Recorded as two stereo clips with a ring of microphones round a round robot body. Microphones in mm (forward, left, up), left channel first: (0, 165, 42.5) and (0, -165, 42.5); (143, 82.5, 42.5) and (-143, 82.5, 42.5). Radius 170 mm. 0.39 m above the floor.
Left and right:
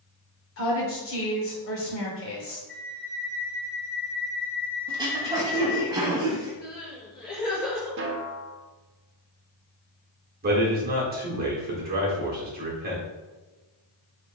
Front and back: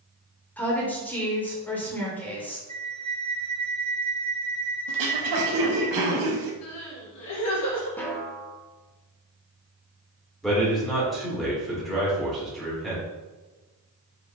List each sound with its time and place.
0.6 s a woman speaking: 80° left, 1.7 m
2.7 s a flute: 70° left, 1.7 m
4.9 s throat clearing: 170° right, 1.0 m
6.6 s crying: 25° left, 2 m
8.0 s a snare drum: 80° right, 0.7 m
10.4 s a man speaking: 90° right, 1.2 m